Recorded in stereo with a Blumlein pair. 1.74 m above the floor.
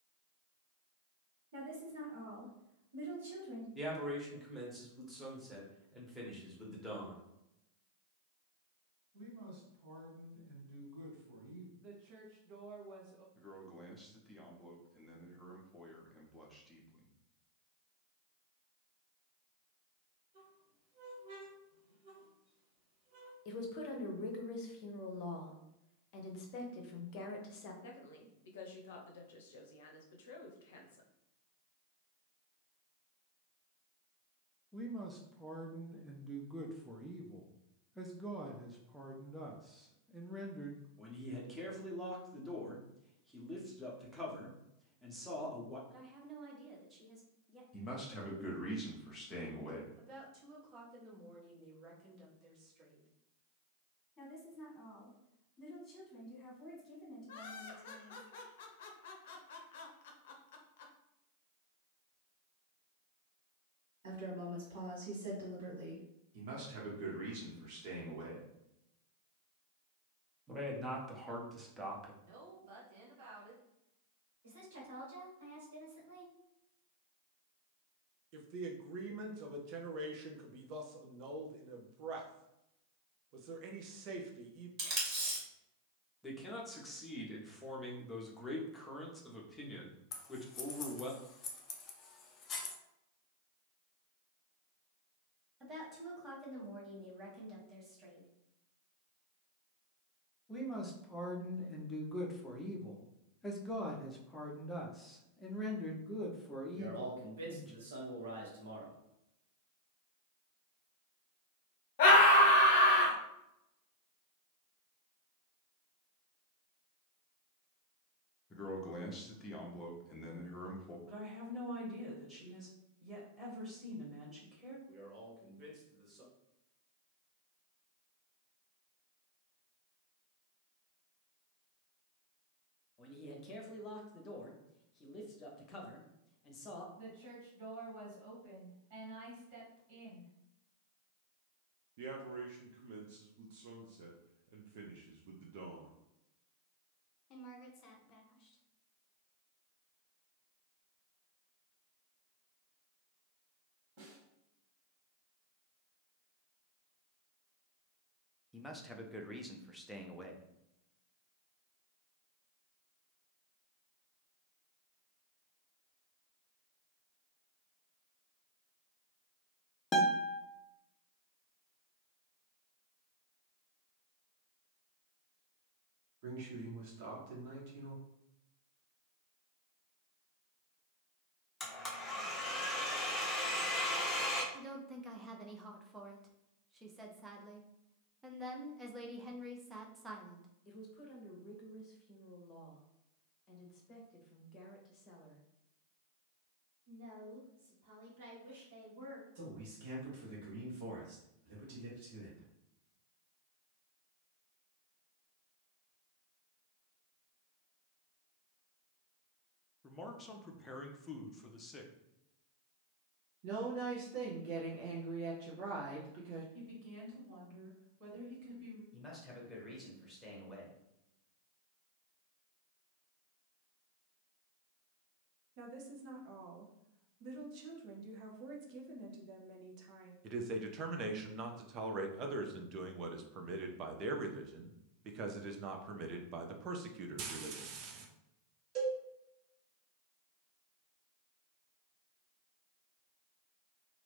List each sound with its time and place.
1.5 s a woman speaking: 60° right, 1.4 m
3.8 s a man speaking: 5° right, 1.3 m
9.1 s a man speaking: 45° right, 1.8 m
11.8 s a woman speaking: 45° right, 0.9 m
13.3 s a man speaking: straight ahead, 1.1 m
20.3 s a squeak: 55° right, 1.8 m
23.4 s a woman speaking: 45° left, 0.8 m
27.8 s a woman speaking: 55° left, 0.7 m
34.7 s a man speaking: straight ahead, 0.5 m
41.0 s a man speaking: straight ahead, 1.1 m
45.9 s a woman speaking: 20° right, 1.2 m
47.7 s a man speaking: 25° left, 1.0 m
50.0 s a woman speaking: 35° right, 1.3 m
54.2 s a woman speaking: 15° left, 1.6 m
57.3 s laughter: 55° left, 0.7 m
64.0 s a woman speaking: 55° right, 1.8 m
66.3 s a man speaking: 50° right, 1.5 m
70.5 s a man speaking: 10° right, 1.0 m
72.2 s a woman speaking: 50° right, 0.7 m
74.4 s a woman speaking: 65° right, 1.5 m
78.3 s a man speaking: 40° right, 0.7 m
84.8 s tape being pulled: 30° right, 1.5 m
86.2 s a man speaking: 10° left, 1.0 m
90.1 s scissors: 30° left, 0.5 m
95.6 s a woman speaking: 20° right, 1.5 m
100.5 s a man speaking: 10° left, 0.8 m
106.7 s a man speaking: 65° right, 1.2 m
112.0 s a scream: 50° left, 0.9 m
118.5 s a man speaking: 20° left, 0.8 m
121.1 s a woman speaking: 5° right, 1.4 m
124.9 s a man speaking: 30° right, 1.4 m
133.0 s a man speaking: 30° left, 1.0 m
137.0 s a woman speaking: 50° right, 1.9 m
142.0 s a man speaking: 55° right, 0.5 m
147.3 s a woman speaking: 35° left, 0.8 m
154.0 s a snare drum: 45° right, 1.7 m
158.5 s a man speaking: straight ahead, 0.6 m
169.9 s a guitar: 20° left, 0.6 m
176.2 s a man speaking: 50° right, 1.4 m
181.6 s a blender: 15° left, 0.8 m
184.5 s a woman speaking: 10° right, 0.7 m
190.7 s a woman speaking: 25° left, 1.0 m
196.9 s a woman speaking: 55° right, 1.6 m
199.3 s a man speaking: 50° right, 1.2 m
209.8 s a man speaking: 20° left, 0.6 m
213.4 s a woman speaking: 45° right, 0.8 m
216.5 s a woman speaking: 45° right, 1.6 m
218.9 s a man speaking: 10° left, 1.4 m
225.6 s a woman speaking: 40° right, 0.8 m
230.2 s a man speaking: 35° right, 0.6 m
237.2 s frying: 40° right, 0.5 m
238.8 s a cowbell: 35° right, 1.3 m